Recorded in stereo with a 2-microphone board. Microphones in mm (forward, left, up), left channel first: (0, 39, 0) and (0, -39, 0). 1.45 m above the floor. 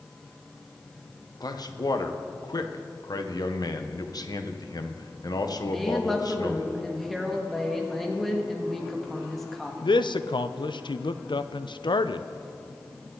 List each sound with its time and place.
1.4 s a man speaking: 55° left (ahead or behind), 0.9 m
5.7 s a woman speaking: 5° left (ahead or behind), 1.8 m
9.8 s a man speaking: 80° left, 0.6 m